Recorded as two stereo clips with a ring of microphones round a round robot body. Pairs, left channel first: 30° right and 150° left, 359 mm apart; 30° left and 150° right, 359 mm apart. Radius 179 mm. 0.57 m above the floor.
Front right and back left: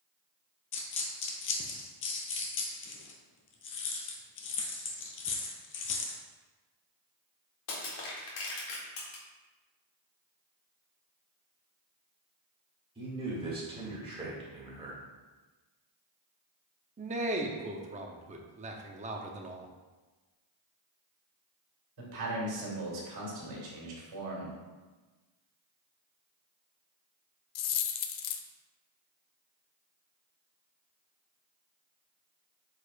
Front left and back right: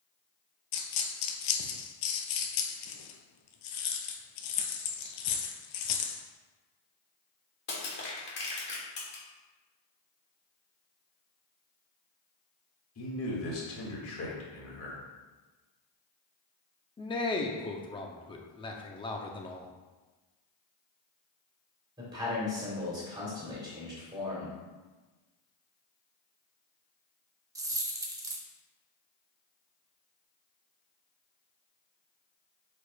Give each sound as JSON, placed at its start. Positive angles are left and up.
{"t": 0.7, "sound": "a dropped coin", "azimuth_deg": 25, "distance_m": 1.0}
{"t": 7.7, "sound": "crushing", "azimuth_deg": -25, "distance_m": 1.9}
{"t": 12.9, "sound": "a man speaking", "azimuth_deg": 75, "distance_m": 1.8}
{"t": 17.0, "sound": "a man speaking", "azimuth_deg": 95, "distance_m": 0.7}
{"t": 22.0, "sound": "a man speaking", "azimuth_deg": 130, "distance_m": 3.0}
{"t": 27.6, "sound": "a dropped coin", "azimuth_deg": -70, "distance_m": 0.6}